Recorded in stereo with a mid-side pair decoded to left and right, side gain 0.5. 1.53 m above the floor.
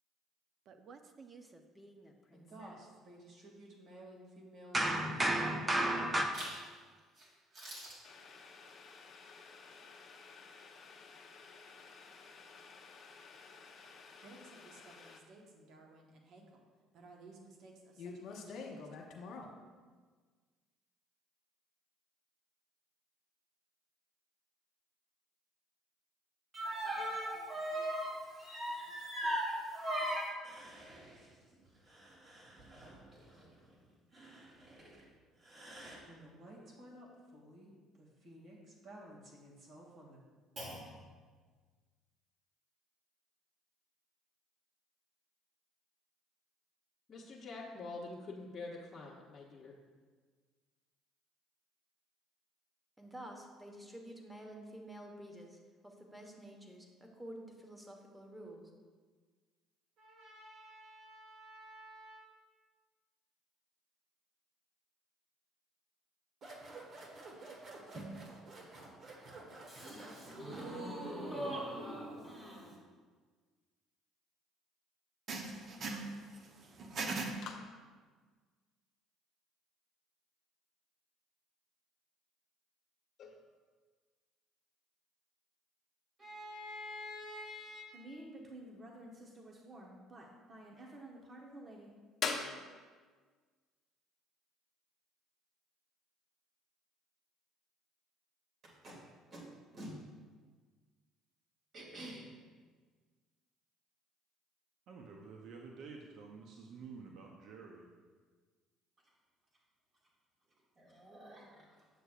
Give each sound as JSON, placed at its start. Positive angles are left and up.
{"t": 0.7, "sound": "a woman speaking", "azimuth_deg": -65, "distance_m": 0.6}
{"t": 2.3, "sound": "a woman speaking", "azimuth_deg": -55, "distance_m": 2.0}
{"t": 4.7, "sound": "hammering", "azimuth_deg": -20, "distance_m": 0.7}
{"t": 6.3, "sound": "a zipper", "azimuth_deg": -55, "distance_m": 2.5}
{"t": 8.0, "sound": "boiling", "azimuth_deg": 50, "distance_m": 0.7}
{"t": 14.2, "sound": "a woman speaking", "azimuth_deg": -65, "distance_m": 1.2}
{"t": 18.0, "sound": "a man speaking", "azimuth_deg": 70, "distance_m": 1.3}
{"t": 26.5, "sound": "a violin", "azimuth_deg": -40, "distance_m": 2.5}
{"t": 30.4, "sound": "whispering", "azimuth_deg": -45, "distance_m": 3.0}
{"t": 36.1, "sound": "a woman speaking", "azimuth_deg": -60, "distance_m": 2.0}
{"t": 40.6, "sound": "a clunk", "azimuth_deg": -45, "distance_m": 2.5}
{"t": 47.1, "sound": "a woman speaking", "azimuth_deg": 35, "distance_m": 1.1}
{"t": 53.0, "sound": "a woman speaking", "azimuth_deg": -10, "distance_m": 1.2}
{"t": 60.0, "sound": "a trumpet", "azimuth_deg": -70, "distance_m": 2.5}
{"t": 66.4, "sound": "scissors", "azimuth_deg": -45, "distance_m": 1.2}
{"t": 69.7, "sound": "a gasp", "azimuth_deg": -25, "distance_m": 2.5}
{"t": 75.3, "sound": "writing", "azimuth_deg": -50, "distance_m": 0.8}
{"t": 77.4, "sound": "a clap", "azimuth_deg": 65, "distance_m": 0.7}
{"t": 83.2, "sound": "a cowbell", "azimuth_deg": 50, "distance_m": 1.2}
{"t": 86.2, "sound": "a violin", "azimuth_deg": -30, "distance_m": 3.0}
{"t": 87.9, "sound": "a woman speaking", "azimuth_deg": -35, "distance_m": 0.9}
{"t": 92.2, "sound": "a clap", "azimuth_deg": 50, "distance_m": 0.8}
{"t": 98.6, "sound": "tape being pulled", "azimuth_deg": -45, "distance_m": 2.0}
{"t": 101.7, "sound": "a cough", "azimuth_deg": -45, "distance_m": 2.5}
{"t": 104.9, "sound": "a man speaking", "azimuth_deg": -65, "distance_m": 0.7}
{"t": 109.0, "sound": "chewing", "azimuth_deg": -35, "distance_m": 1.6}